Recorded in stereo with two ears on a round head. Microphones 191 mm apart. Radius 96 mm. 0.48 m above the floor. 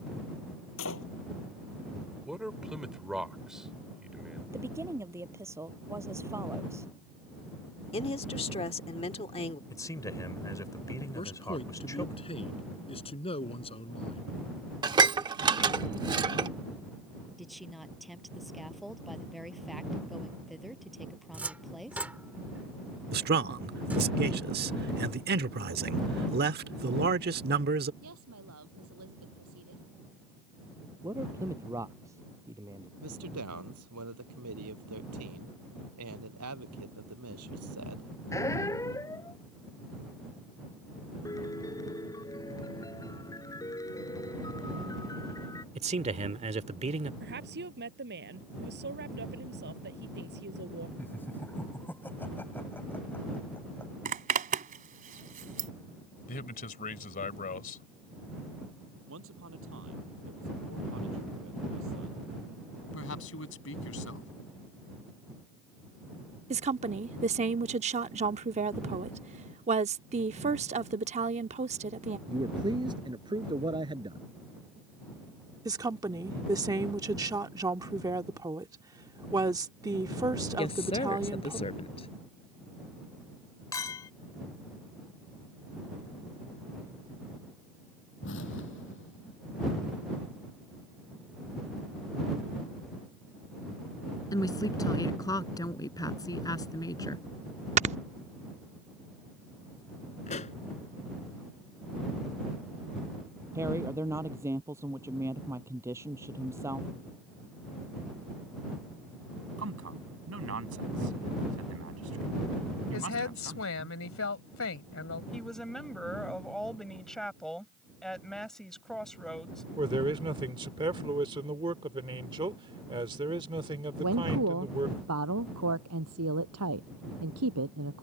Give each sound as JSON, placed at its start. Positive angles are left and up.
{"t": 0.8, "sound": "a door slam", "side_deg": 70}
{"t": 2.2, "sound": "a man speaking", "side_deg": -5}
{"t": 4.5, "sound": "a woman speaking", "side_deg": -15}
{"t": 7.9, "sound": "a woman speaking", "side_deg": 30}
{"t": 9.7, "sound": "a man speaking", "side_deg": 15}
{"t": 11.2, "sound": "a man speaking", "side_deg": 30}
{"t": 14.8, "sound": "dishes clattering", "side_deg": -20}
{"t": 17.4, "sound": "a woman speaking", "side_deg": 0}
{"t": 21.3, "sound": "a cupboard door", "side_deg": -5}
{"t": 23.1, "sound": "a man speaking", "side_deg": -50}
{"t": 28.0, "sound": "a woman speaking", "side_deg": -80}
{"t": 31.0, "sound": "a man speaking", "side_deg": -15}
{"t": 33.0, "sound": "a man speaking", "side_deg": -80}
{"t": 38.3, "sound": "a squeak", "side_deg": 15}
{"t": 41.2, "sound": "a piano", "side_deg": 20}
{"t": 45.8, "sound": "a man speaking", "side_deg": -30}
{"t": 47.2, "sound": "a woman speaking", "side_deg": -55}
{"t": 51.0, "sound": "laughter", "side_deg": 10}
{"t": 54.0, "sound": "a zipper", "side_deg": -40}
{"t": 56.3, "sound": "a man speaking", "side_deg": 40}
{"t": 59.1, "sound": "a man speaking", "side_deg": -70}
{"t": 62.9, "sound": "a man speaking", "side_deg": 65}
{"t": 66.5, "sound": "a woman speaking", "side_deg": -30}
{"t": 72.3, "sound": "a man speaking", "side_deg": -20}
{"t": 75.7, "sound": "a woman speaking", "side_deg": -15}
{"t": 80.6, "sound": "a woman speaking", "side_deg": 30}
{"t": 83.7, "sound": "a clink", "side_deg": 15}
{"t": 88.2, "sound": "an explosion", "side_deg": 60}
{"t": 94.3, "sound": "a woman speaking", "side_deg": 15}
{"t": 97.8, "sound": "snoring", "side_deg": -35}
{"t": 100.3, "sound": "a pop", "side_deg": 35}
{"t": 103.5, "sound": "a woman speaking", "side_deg": -15}
{"t": 109.6, "sound": "a man speaking", "side_deg": -70}
{"t": 112.9, "sound": "a woman speaking", "side_deg": 70}
{"t": 115.3, "sound": "a woman speaking", "side_deg": 0}
{"t": 119.8, "sound": "a man speaking", "side_deg": -25}
{"t": 124.0, "sound": "a woman speaking", "side_deg": -80}